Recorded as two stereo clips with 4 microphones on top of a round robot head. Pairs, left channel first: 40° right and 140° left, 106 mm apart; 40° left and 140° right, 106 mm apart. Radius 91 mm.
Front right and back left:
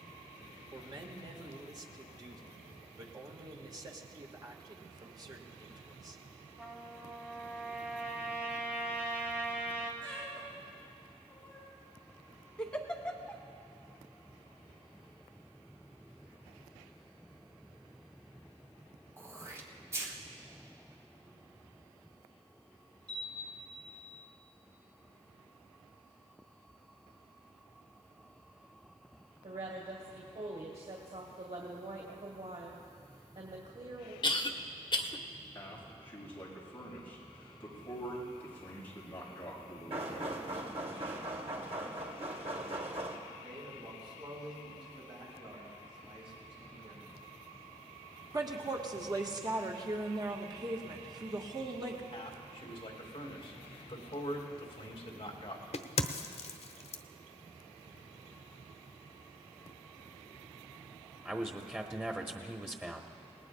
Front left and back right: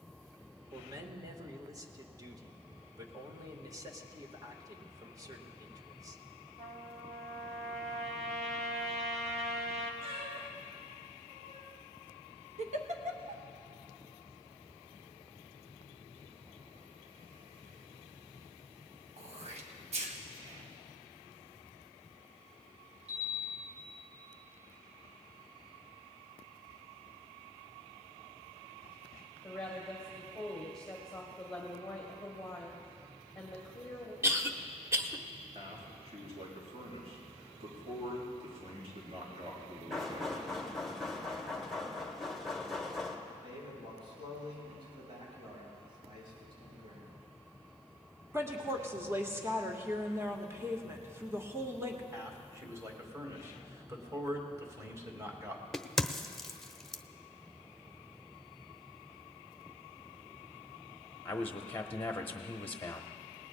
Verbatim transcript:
For men never elicited duty, but only a necessity of acting from certain interests. The rather dusty foliage sets off the lemon white of the wild, and the clear path, she was like a furnace, but forward the flames did not knock the little. David walked slowly into the backyard, his eyes continuing. Twenty corpses lay scattered here and there on the pavement through the whole length. Path, she was like a furnace, but forward the flames did not knock. I was with Captain Everts when he was found.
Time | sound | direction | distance
0.7 | a man speaking | straight behind | 1.7 m
6.6 | a trumpet | 150° right | 2 m
10.0 | a cat meowing | 115° right | 6.5 m
12.6 | a giggle | 125° right | 1.0 m
19.2 | throat clearing | 155° right | 1.8 m
23.1 | a chime | 120° right | 6.5 m
29.4 | a woman speaking | 125° left | 2.5 m
34.2 | a cough | 75° right | 1.5 m
35.5 | a man speaking | 110° right | 5.5 m
39.9 | knocking | 130° left | 1.8 m
43.3 | a man speaking | straight behind | 7.5 m
48.3 | a woman speaking | 165° left | 1.5 m
52.1 | a man speaking | 75° right | 2.5 m
55.7 | a crack | 45° right | 0.7 m
61.2 | a man speaking | 85° left | 1.1 m